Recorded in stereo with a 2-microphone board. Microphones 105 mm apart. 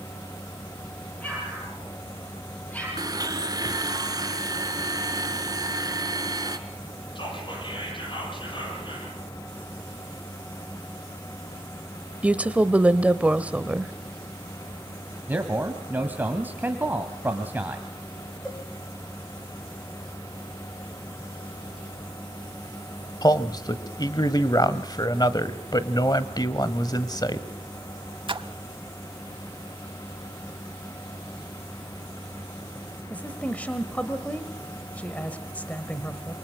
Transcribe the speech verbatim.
Beautiful Belinda Borlsover. Therefore, no stones can fall from the sky. Holmes looked eagerly round for another, but no empty one was in sight. Is this being shown publicly? She asked, stamping her foot.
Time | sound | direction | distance
1.2 | an explosion | 15° left (ahead or behind) | 9.5 m
3.0 | a blender | 35° right (ahead or behind) | 1.6 m
7.2 | whispering | 50° left (ahead or behind) | 8.5 m
12.2 | a woman speaking | 15° right (ahead or behind) | 0.9 m
15.3 | a man speaking | 15° right (ahead or behind) | 1.4 m
18.4 | a cowbell | 5° left (ahead or behind) | 4.5 m
23.2 | a man speaking | 40° left (ahead or behind) | 1.1 m
28.3 | a splash | 55° right (ahead or behind) | 0.9 m
33.1 | a woman speaking | 15° left (ahead or behind) | 1.5 m